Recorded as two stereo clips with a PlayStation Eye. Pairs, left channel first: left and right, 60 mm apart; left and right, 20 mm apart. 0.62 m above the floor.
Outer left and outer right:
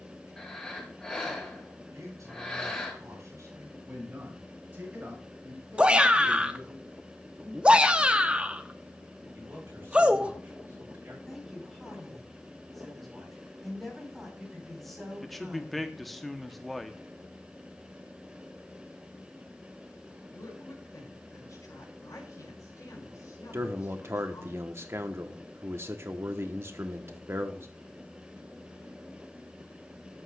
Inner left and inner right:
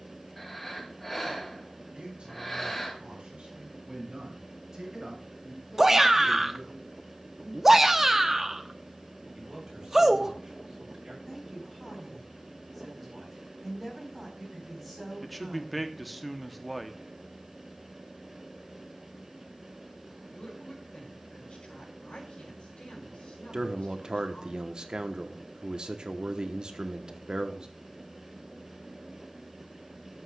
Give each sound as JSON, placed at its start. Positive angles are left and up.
{"t": 0.4, "sound": "breathing", "side_deg": 15, "distance_m": 4.5}
{"t": 1.9, "sound": "a man speaking", "side_deg": -55, "distance_m": 5.0}
{"t": 3.9, "sound": "a man speaking", "side_deg": -30, "distance_m": 6.0}
{"t": 5.8, "sound": "a shout", "side_deg": -20, "distance_m": 0.9}
{"t": 9.3, "sound": "a man speaking", "side_deg": -35, "distance_m": 7.5}
{"t": 11.3, "sound": "a man speaking", "side_deg": 0, "distance_m": 4.5}
{"t": 15.2, "sound": "a man speaking", "side_deg": 0, "distance_m": 0.9}
{"t": 20.3, "sound": "a woman speaking", "side_deg": 65, "distance_m": 5.0}
{"t": 23.5, "sound": "a man speaking", "side_deg": -45, "distance_m": 1.1}